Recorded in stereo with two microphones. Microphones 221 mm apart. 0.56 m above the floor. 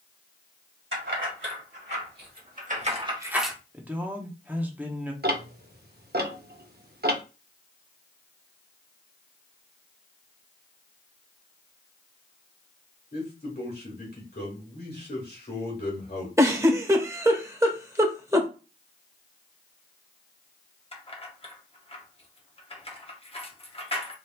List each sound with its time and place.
0.9 s keys jangling: 60° right (ahead or behind), 1.9 m; by 3.5 s 5° left (ahead or behind), 0.6 m
3.7 s a man speaking: 10° right (ahead or behind), 0.7 m
5.2 s ticking: 45° right (ahead or behind), 0.6 m
13.1 s a man speaking: 45° left (ahead or behind), 1.8 m
16.4 s a giggle: 15° right (ahead or behind), 0.8 m
20.9 s keys jangling: 25° left (ahead or behind), 0.7 m